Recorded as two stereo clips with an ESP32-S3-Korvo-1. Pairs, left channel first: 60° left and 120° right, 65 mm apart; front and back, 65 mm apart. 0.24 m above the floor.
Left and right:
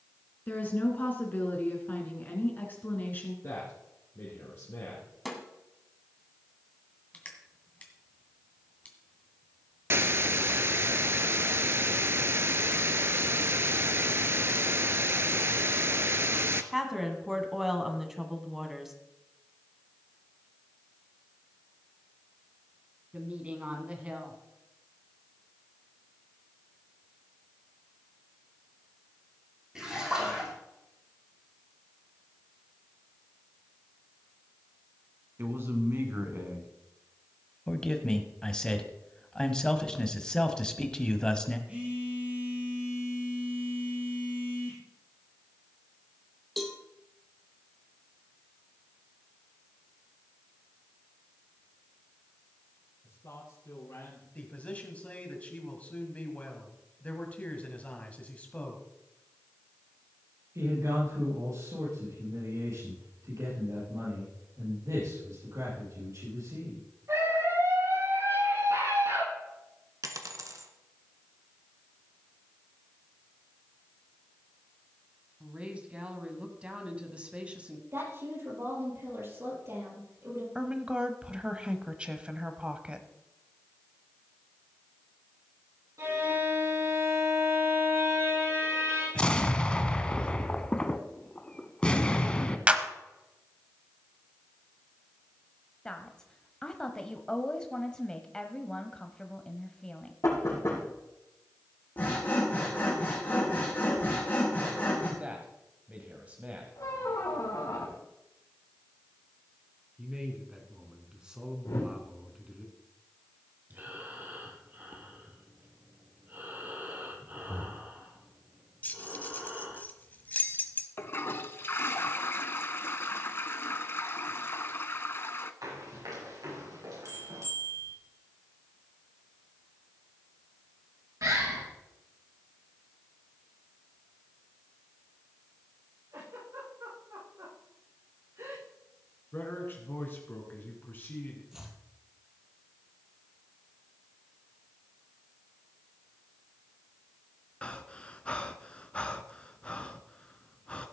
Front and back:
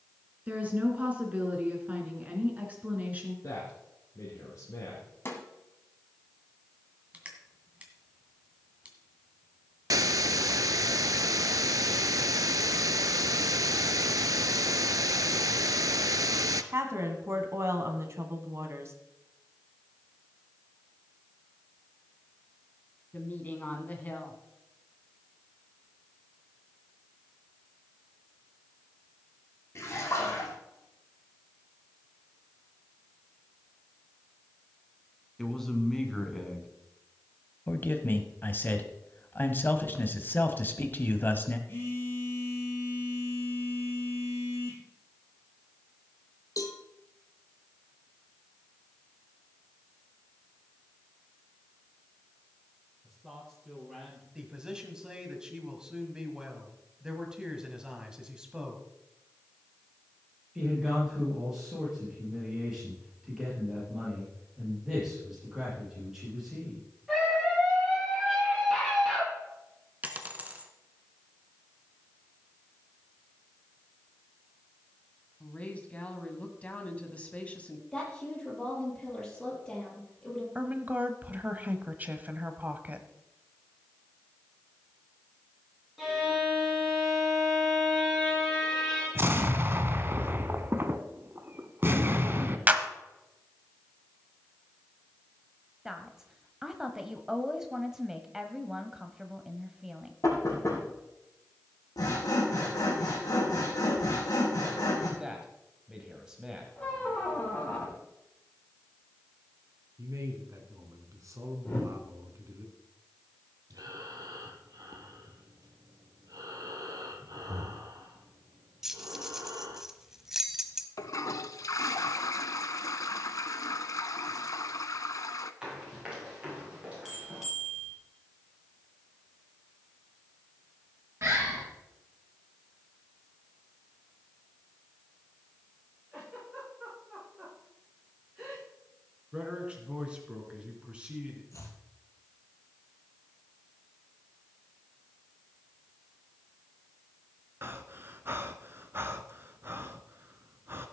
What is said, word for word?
There is no possibility of finding any explanation. That made Harris mad. Catherine poured oil on the troubled waters. The meeting on the hill. It was a meager egg. Forgive me, I said. I am selfishness itself to speak to you thus now. The thought still ran. The physicians say that she will soon be well. There were tears in his eyes as he spoke. She had gone through all sorts of humiliation to get him that money, and this was the gratitude she received. A raised gallery looked down into the spacious and... That huge revolving pillar sloped down. It would have... Ermengarde put her handkerchief in her pocket. That. I thought that you always wanted to make everyone comfortable in their feelings. That made Harris mad. He made at that moment a solemn vow to deliver. Frederick's voice broke as he proceeded.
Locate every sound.
0.5 s a woman speaking: 115° left, 2.5 m
3.4 s a man speaking: 25° left, 3 m
5.2 s a snare drum: 30° right, 2.5 m
7.1 s crushing: 120° left, 1.9 m
9.9 s a hiss: 170° right, 0.5 m
16.7 s a woman speaking: 155° left, 1.6 m
23.1 s a woman speaking: 55° right, 2 m
29.8 s a splash: 45° right, 4 m
35.4 s a man speaking: 85° right, 2.5 m
37.7 s a man speaking: 5° right, 1.1 m
41.7 s a phone buzzing: 55° right, 3 m
46.6 s a cowbell: 30° right, 1.6 m
53.0 s a man speaking: 90° left, 4.5 m
54.4 s a man speaking: 110° left, 1.9 m
60.5 s a man speaking: 100° right, 6 m
67.1 s a scream: 95° right, 7 m
70.0 s a dropped coin: 120° right, 1.2 m
75.4 s a woman speaking: 60° right, 1.8 m
77.9 s a woman speaking: 80° right, 6.5 m
80.5 s a woman speaking: 170° right, 1.0 m
86.0 s a violin: 90° right, 6.5 m
89.2 s an explosion: 130° left, 0.8 m
92.7 s a clap: 160° right, 1.0 m
95.8 s a woman speaking: 110° left, 1.1 m
100.2 s knocking: 30° left, 5 m
102.0 s sawing: straight ahead, 3.5 m
105.2 s a man speaking: 120° right, 1.4 m
106.8 s a squeak: 65° left, 3.5 m
110.0 s a man speaking: 165° left, 2.5 m
111.7 s a whoosh: 55° left, 4.5 m
113.7 s breathing: 175° right, 1.7 m
118.8 s keys jangling: 100° left, 0.7 m
121.0 s a toilet flushing: 15° left, 0.6 m
125.6 s running footsteps: 105° right, 7 m; by 127.5 s 115° right, 9 m
127.0 s a bell: 95° right, 6 m
131.2 s a bird: 135° right, 5 m
136.1 s a giggle: 105° right, 6.5 m
139.3 s a man speaking: 110° left, 3 m
141.5 s chopping: 40° right, 2 m
147.6 s breathing: 130° left, 0.9 m